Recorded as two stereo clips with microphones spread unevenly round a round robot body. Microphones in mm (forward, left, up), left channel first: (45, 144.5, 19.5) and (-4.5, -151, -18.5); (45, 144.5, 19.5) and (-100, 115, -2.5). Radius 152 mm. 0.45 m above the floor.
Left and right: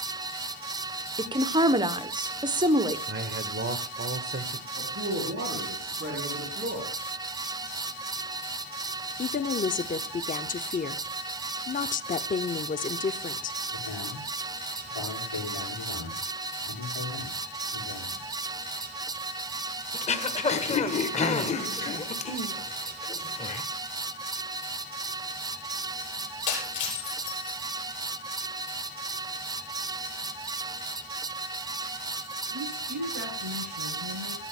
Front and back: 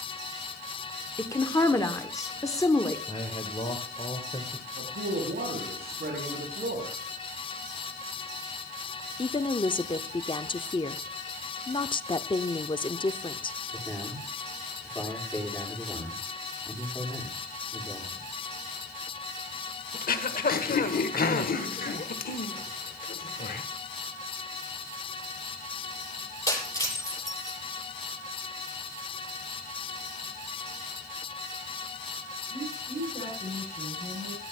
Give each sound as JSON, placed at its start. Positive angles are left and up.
{"t": 1.2, "sound": "a woman speaking", "azimuth_deg": -55, "distance_m": 1.1}
{"t": 3.1, "sound": "a man speaking", "azimuth_deg": -55, "distance_m": 1.2}
{"t": 4.8, "sound": "a man speaking", "azimuth_deg": -155, "distance_m": 3.5}
{"t": 9.2, "sound": "a woman speaking", "azimuth_deg": 35, "distance_m": 0.7}
{"t": 13.7, "sound": "a man speaking", "azimuth_deg": 85, "distance_m": 9.5}
{"t": 19.9, "sound": "throat clearing", "azimuth_deg": 10, "distance_m": 1.5}
{"t": 26.5, "sound": "breaking glass", "azimuth_deg": 80, "distance_m": 8.5}
{"t": 32.5, "sound": "a woman speaking", "azimuth_deg": -100, "distance_m": 8.0}